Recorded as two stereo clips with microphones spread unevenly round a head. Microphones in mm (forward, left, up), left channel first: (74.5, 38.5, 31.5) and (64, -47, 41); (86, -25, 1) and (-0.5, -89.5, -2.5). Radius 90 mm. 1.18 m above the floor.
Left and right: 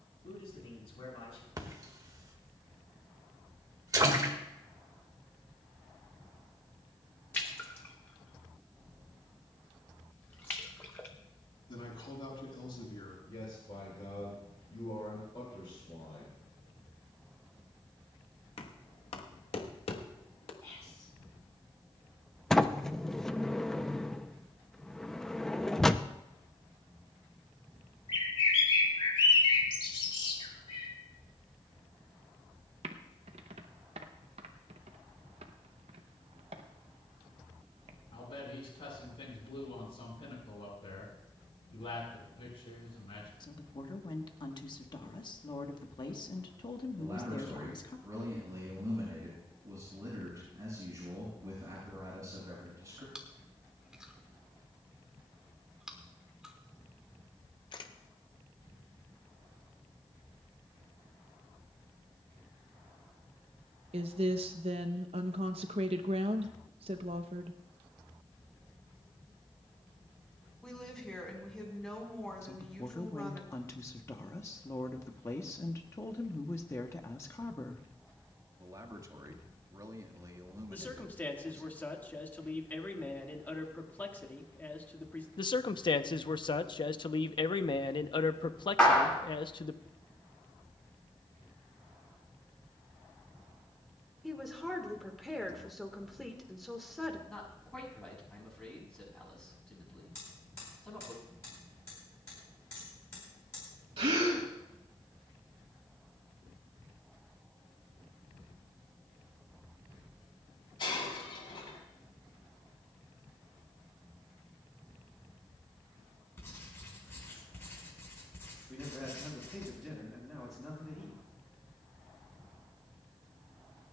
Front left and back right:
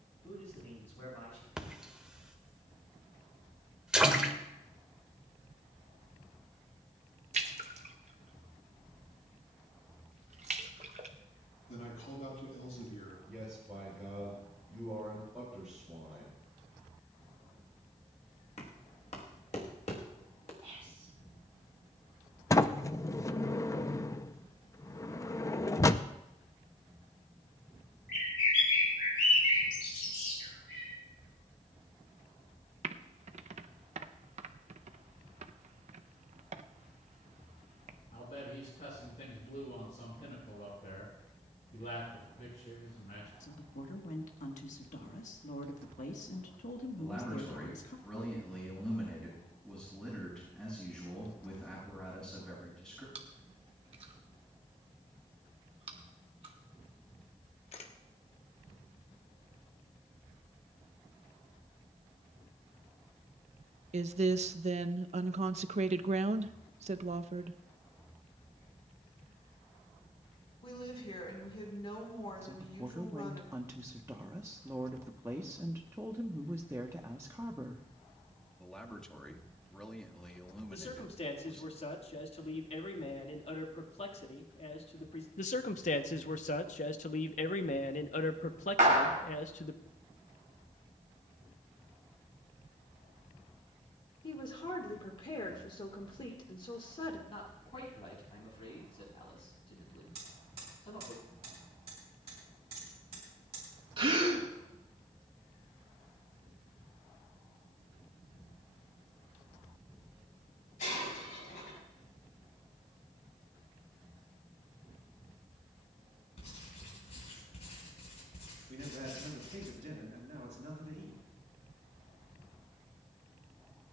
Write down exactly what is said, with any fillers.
Then I called out to Elzevir. Yes, by God, you are an utter swine. I'll bet he's cussing things blue on some pinnacle up there. He laughed at the pictures and matched. So the porter went unto Sudaris, lord of the place, and told him who was there. The laboratory, brilliantly illuminated, was littered, as usual, with apparatus of every description. Is this, then, unconsecrated ground? Said Wofford. We live here, and we have no more than the usual run. Went unto Sudaris, lord of the place, and told him who was there to ask Harbor. The laboratory, brilliantly illuminated. The circumstances were such as to leave every man in utter perplexity as to the pre the circumstances were such as to leave every man in utter perplexity as to the. He was hardly prepared for so complete and so sudden. Not quite right, I'm afraid, said Alice timidly. Some of them. We never had time to think of dinner, and now it's nothing to eat.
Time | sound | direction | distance
0.2 | a man speaking | 115° left | 7.5 m
1.6 | a splash | 60° right | 1.6 m
7.3 | a splash | 165° left | 0.5 m
11.7 | a man speaking | 60° left | 5.5 m
13.2 | a man speaking | 130° left | 5.5 m
18.6 | knocking | 95° left | 1.2 m
20.6 | whispering | 150° left | 2.5 m
22.5 | a sliding door | 5° right | 0.5 m
28.1 | a bird | 75° left | 3 m
32.8 | typing on a keyboard | 130° right | 0.6 m
38.1 | a man speaking | 85° left | 5 m
43.4 | a woman speaking | 50° left | 1.3 m
47.0 | a man speaking | 45° right | 6 m
53.1 | chewing | 175° left | 1.1 m
57.7 | a camera shutter | 55° left | 1.0 m
63.9 | a woman speaking | 125° right | 0.7 m
70.6 | a woman speaking | straight ahead | 4.5 m
72.4 | a woman speaking | 145° left | 0.8 m
78.6 | a man speaking | 45° right | 1.7 m
80.7 | a man speaking | 15° left | 1.9 m
85.4 | a man speaking | 60° left | 0.8 m
88.8 | a clap | 160° left | 2 m
94.2 | a woman speaking | 5° right | 1.6 m
97.3 | a man speaking | straight ahead | 7 m
100.2 | hammering | 155° left | 4 m
104.0 | a gasp | 110° right | 2.5 m
110.8 | breaking glass | 70° left | 5.5 m
116.4 | writing | 20° left | 5 m
118.7 | a man speaking | 175° left | 5 m